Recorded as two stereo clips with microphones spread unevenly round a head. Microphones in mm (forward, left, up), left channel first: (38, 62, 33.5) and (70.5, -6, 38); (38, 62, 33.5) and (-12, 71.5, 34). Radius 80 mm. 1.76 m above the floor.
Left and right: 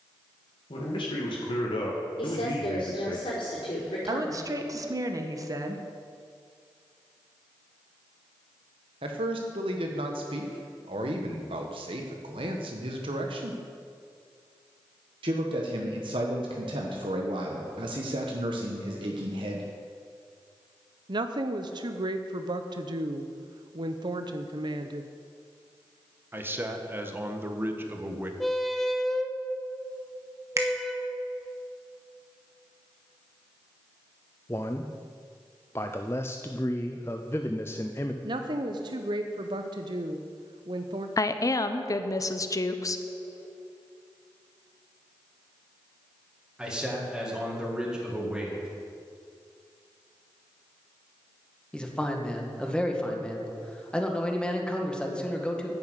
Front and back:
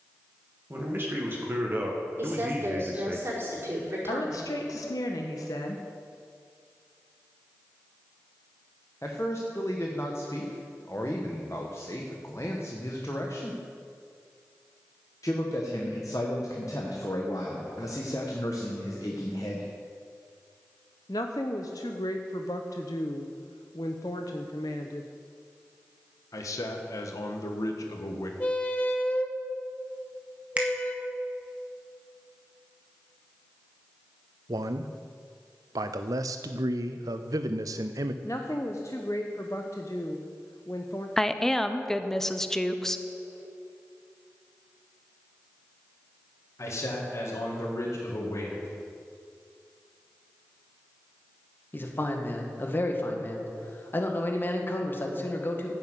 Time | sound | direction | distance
0.7 | a man speaking | 125° left | 2.5 m
2.2 | a woman speaking | 130° left | 5 m
4.1 | a woman speaking | 25° right | 1.2 m
9.0 | a man speaking | 80° right | 1.3 m
15.2 | a man speaking | 80° right | 1.0 m
21.1 | a woman speaking | 50° right | 0.8 m
26.3 | a man speaking | 5° right | 1.5 m
28.4 | a squeak | 25° left | 0.7 m
30.6 | a finger snap | 115° right | 0.9 m
34.5 | a man speaking | 175° right | 0.6 m
38.2 | a woman speaking | 75° right | 0.7 m
41.2 | a woman speaking | 70° left | 0.9 m
46.6 | a man speaking | 15° left | 2.5 m
51.7 | a man speaking | 40° left | 2 m